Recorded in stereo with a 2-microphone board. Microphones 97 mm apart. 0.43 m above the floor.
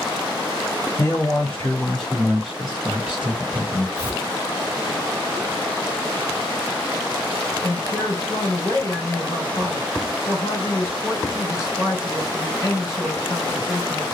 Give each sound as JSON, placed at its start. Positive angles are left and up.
{"t": 1.0, "sound": "a man speaking", "side_deg": 20, "distance_m": 1.5}
{"t": 4.0, "sound": "tearing paper", "side_deg": -25, "distance_m": 1.9}
{"t": 7.6, "sound": "a woman speaking", "side_deg": 35, "distance_m": 1.7}